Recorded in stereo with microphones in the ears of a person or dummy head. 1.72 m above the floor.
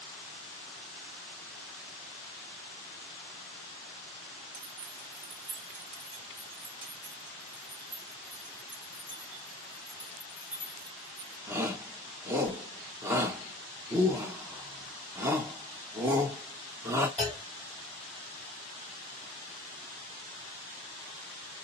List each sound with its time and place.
4.5 s keys jangling: 30° right (ahead or behind), 1.1 m; by 11.4 s 5° right (ahead or behind), 3 m
11.5 s a shout: 5° right (ahead or behind), 0.9 m
17.2 s a clunk: centre (ahead or behind), 2.5 m